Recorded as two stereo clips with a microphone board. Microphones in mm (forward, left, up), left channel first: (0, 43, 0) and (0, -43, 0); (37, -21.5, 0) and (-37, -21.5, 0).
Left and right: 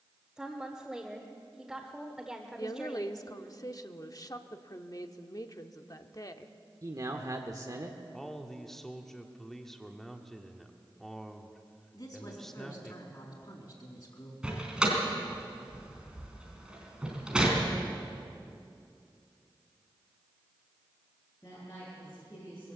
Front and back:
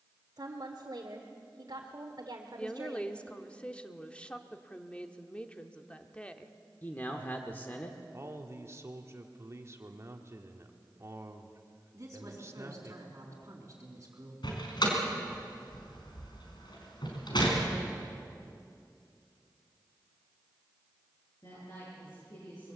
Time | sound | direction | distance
0.4 | a woman speaking | 175° right | 1.6 m
2.6 | a woman speaking | 70° left | 1.0 m
6.8 | a man speaking | 60° right | 1.5 m
8.1 | a man speaking | 175° left | 1.5 m
11.9 | a woman speaking | 125° left | 4 m
14.4 | a door slam | 10° right | 4 m
21.4 | a woman speaking | 30° left | 9 m